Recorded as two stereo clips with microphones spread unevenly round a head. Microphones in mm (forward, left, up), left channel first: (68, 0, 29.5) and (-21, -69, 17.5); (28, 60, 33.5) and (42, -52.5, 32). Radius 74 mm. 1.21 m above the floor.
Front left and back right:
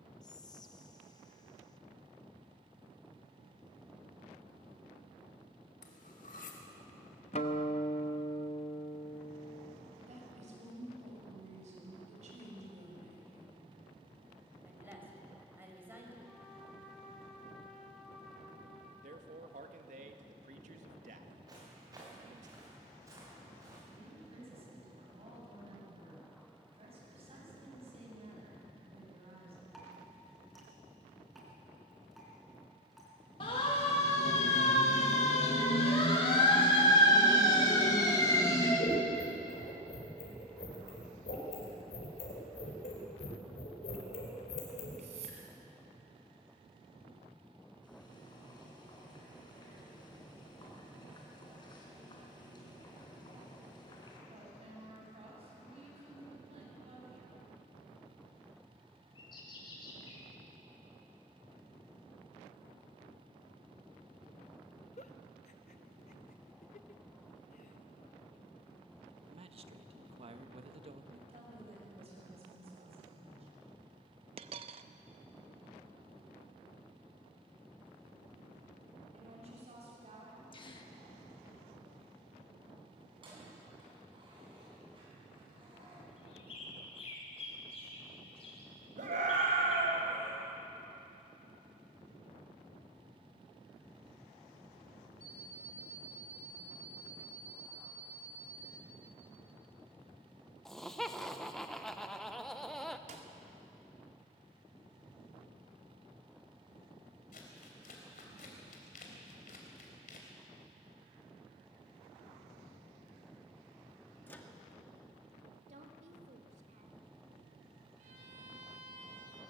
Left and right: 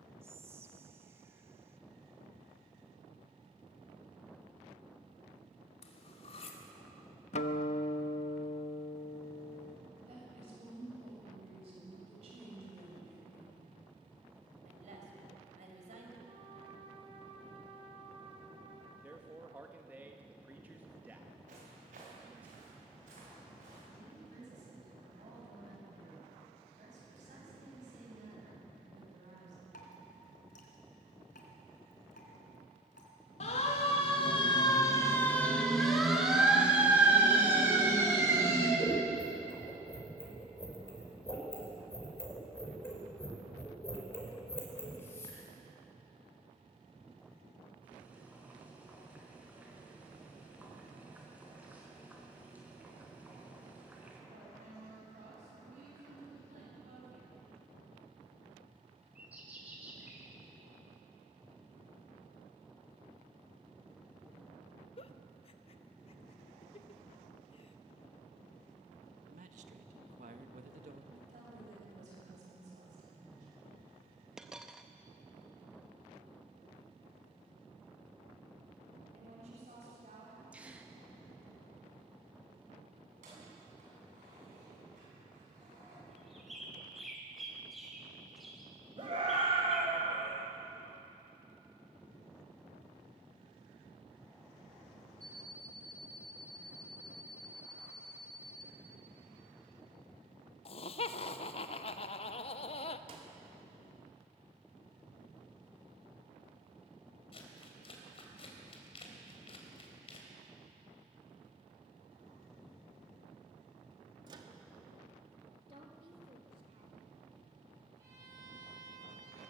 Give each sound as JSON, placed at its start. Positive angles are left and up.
{"t": 0.2, "sound": "whispering", "azimuth_deg": -15, "distance_m": 1.3}
{"t": 5.8, "sound": "cutlery clinking", "azimuth_deg": 70, "distance_m": 2.0}
{"t": 7.3, "sound": "a guitar", "azimuth_deg": 85, "distance_m": 0.9}
{"t": 10.1, "sound": "a woman speaking", "azimuth_deg": -130, "distance_m": 7.0}
{"t": 14.7, "sound": "a woman speaking", "azimuth_deg": -70, "distance_m": 5.5}
{"t": 16.3, "sound": "a trumpet", "azimuth_deg": -50, "distance_m": 3.0}
{"t": 19.0, "sound": "a man speaking", "azimuth_deg": -160, "distance_m": 1.5}
{"t": 21.5, "sound": "footsteps", "azimuth_deg": -85, "distance_m": 8.0}
{"t": 23.9, "sound": "a woman speaking", "azimuth_deg": -110, "distance_m": 9.0}
{"t": 29.7, "sound": "dripping", "azimuth_deg": 125, "distance_m": 3.0}
{"t": 33.4, "sound": "a siren", "azimuth_deg": 90, "distance_m": 3.0}
{"t": 38.8, "sound": "scissors", "azimuth_deg": 30, "distance_m": 5.0}
{"t": 45.0, "sound": "a whoosh", "azimuth_deg": 170, "distance_m": 2.5}
{"t": 47.8, "sound": "boiling", "azimuth_deg": -5, "distance_m": 5.0}
{"t": 54.3, "sound": "a woman speaking", "azimuth_deg": -110, "distance_m": 8.5}
{"t": 59.1, "sound": "a bird", "azimuth_deg": -5, "distance_m": 5.5}
{"t": 65.0, "sound": "a giggle", "azimuth_deg": 70, "distance_m": 0.8}
{"t": 69.3, "sound": "a man speaking", "azimuth_deg": -110, "distance_m": 1.2}
{"t": 71.3, "sound": "a woman speaking", "azimuth_deg": -115, "distance_m": 7.5}
{"t": 74.4, "sound": "a dropped coin", "azimuth_deg": -170, "distance_m": 0.6}
{"t": 79.1, "sound": "a woman speaking", "azimuth_deg": -120, "distance_m": 3.0}
{"t": 80.5, "sound": "a gasp", "azimuth_deg": -5, "distance_m": 1.9}
{"t": 83.1, "sound": "keys jangling", "azimuth_deg": -100, "distance_m": 9.0}
{"t": 86.1, "sound": "a bird", "azimuth_deg": 10, "distance_m": 5.0}
{"t": 89.0, "sound": "a scream", "azimuth_deg": -140, "distance_m": 5.5}
{"t": 95.2, "sound": "an alarm clock", "azimuth_deg": 15, "distance_m": 7.0}
{"t": 100.7, "sound": "laughter", "azimuth_deg": 130, "distance_m": 0.8}
{"t": 103.1, "sound": "a snare drum", "azimuth_deg": -130, "distance_m": 2.0}
{"t": 107.3, "sound": "crumpling", "azimuth_deg": 65, "distance_m": 3.5}
{"t": 114.3, "sound": "a microwave", "azimuth_deg": -35, "distance_m": 2.0}
{"t": 115.7, "sound": "a woman speaking", "azimuth_deg": -130, "distance_m": 1.7}
{"t": 118.0, "sound": "a violin", "azimuth_deg": -150, "distance_m": 5.5}